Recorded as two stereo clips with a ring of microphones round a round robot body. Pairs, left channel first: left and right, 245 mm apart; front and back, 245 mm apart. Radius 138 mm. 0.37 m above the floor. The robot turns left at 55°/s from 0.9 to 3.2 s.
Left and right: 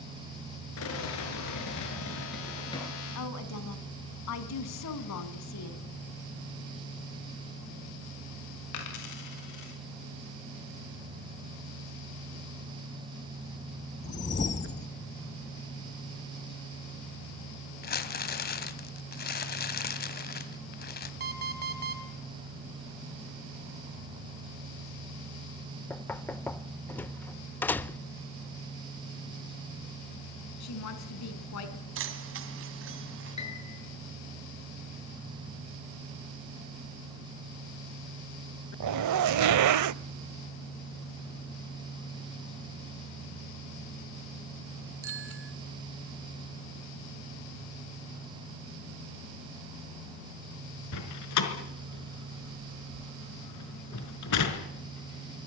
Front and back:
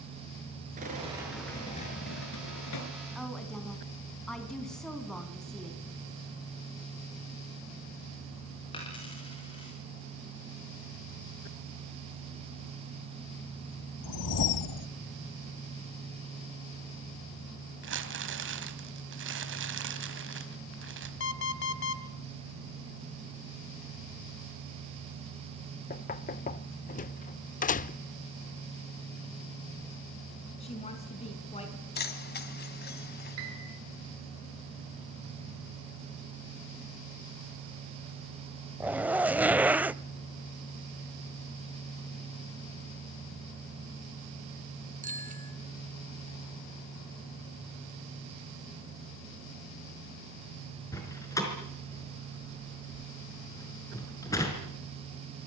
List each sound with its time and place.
0.8 s a rattle: 115° left, 7.5 m; by 2.9 s 5° left, 7.5 m
3.1 s a woman speaking: 90° left, 3.5 m
8.7 s a dropped coin: 75° left, 9.5 m
14.0 s a whoosh: 25° left, 0.5 m
17.8 s crumpling: 140° left, 2.5 m
21.2 s an alarm clock: 35° right, 1.8 m
25.9 s knocking: 15° left, 0.6 m
30.6 s a woman speaking: 70° left, 4.5 m
31.9 s keys jangling: 50° right, 2.0 m
33.4 s a piano: 155° left, 7.5 m
38.8 s a zipper: 95° right, 0.5 m
45.0 s a bicycle bell: 120° right, 3.5 m
50.9 s a door slam: 80° left, 4.5 m